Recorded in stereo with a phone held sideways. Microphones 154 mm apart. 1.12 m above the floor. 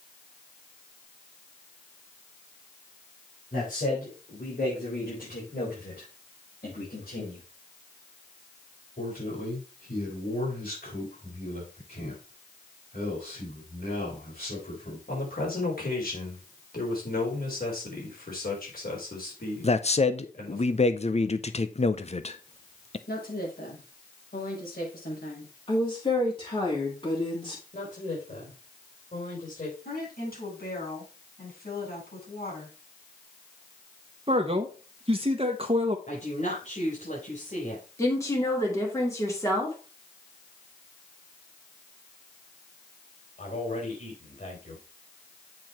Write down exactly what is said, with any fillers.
That said, we beg the reader to take note of it, and we continue. Fortunately, he had worn his coat when he left the camp, else he would now have suffered from... On the present occasion, there was no necessity for such excessive speed. That said, we beg the reader to take note of it. Not to live there, only to stay for some time. I was very tired, but it's... Not to live there, only to stay... Turn it into a barrel and fill it up with water. Margot, you see that coil of... I do not choose to let you see it. Didn't you know the difference yourself? I've already eaten, thank you.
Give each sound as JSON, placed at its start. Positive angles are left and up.
{"t": 3.5, "sound": "a man speaking", "side_deg": 60, "distance_m": 4.0}
{"t": 9.0, "sound": "a man speaking", "side_deg": 70, "distance_m": 5.5}
{"t": 15.1, "sound": "a man speaking", "side_deg": 75, "distance_m": 4.0}
{"t": 19.6, "sound": "a man speaking", "side_deg": 45, "distance_m": 0.6}
{"t": 23.1, "sound": "a woman speaking", "side_deg": 85, "distance_m": 5.0}
{"t": 25.7, "sound": "a woman speaking", "side_deg": 35, "distance_m": 2.5}
{"t": 27.7, "sound": "a woman speaking", "side_deg": 55, "distance_m": 3.5}
{"t": 29.9, "sound": "a woman speaking", "side_deg": 80, "distance_m": 6.0}
{"t": 34.3, "sound": "a man speaking", "side_deg": -40, "distance_m": 1.1}
{"t": 36.1, "sound": "a woman speaking", "side_deg": 50, "distance_m": 4.5}
{"t": 38.0, "sound": "a woman speaking", "side_deg": 20, "distance_m": 2.5}
{"t": 43.4, "sound": "a man speaking", "side_deg": 55, "distance_m": 3.5}